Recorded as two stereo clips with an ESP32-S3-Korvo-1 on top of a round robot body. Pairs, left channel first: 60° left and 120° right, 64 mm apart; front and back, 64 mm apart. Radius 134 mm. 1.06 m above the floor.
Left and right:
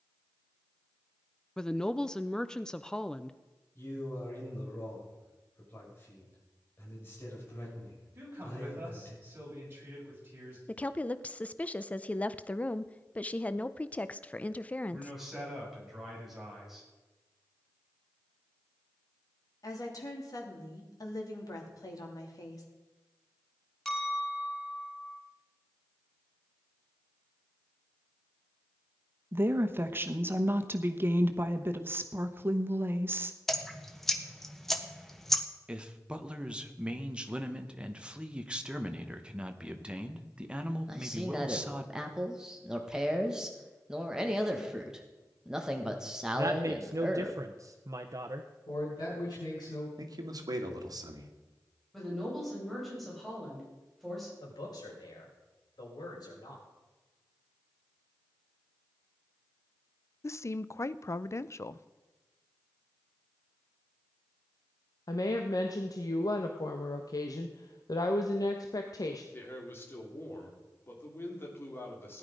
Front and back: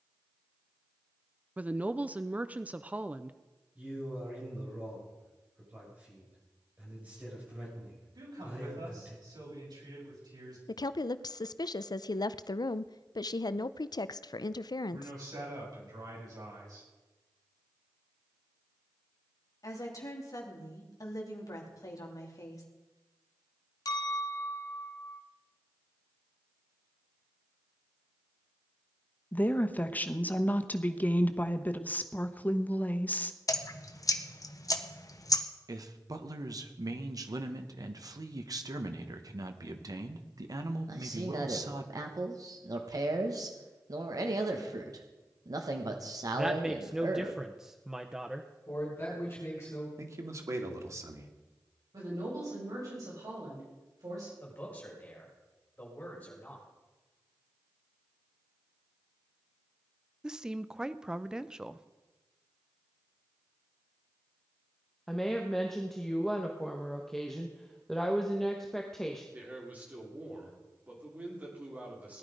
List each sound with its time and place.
1.6 s a woman speaking: 130° left, 0.7 m
3.8 s a man speaking: 115° left, 6 m
8.2 s a man speaking: straight behind, 7.5 m
10.7 s a woman speaking: 10° right, 0.5 m
14.9 s a man speaking: 155° left, 7 m
19.6 s a woman speaking: 35° left, 3 m
23.9 s a clink: 25° right, 2.5 m
29.3 s a woman speaking: 65° right, 1.1 m
33.5 s dripping: 25° right, 1.2 m
35.7 s a man speaking: 165° left, 1.6 m
40.9 s a man speaking: 160° left, 1.6 m
46.3 s a woman speaking: 100° right, 1.0 m
48.7 s a man speaking: 55° left, 5.5 m
50.0 s a man speaking: 140° right, 2 m
51.9 s a woman speaking: 150° left, 6 m
54.4 s a man speaking: 70° left, 6 m
60.2 s a woman speaking: 100° left, 0.6 m
65.1 s a woman speaking: 85° left, 1.1 m
69.3 s a man speaking: 115° left, 3.5 m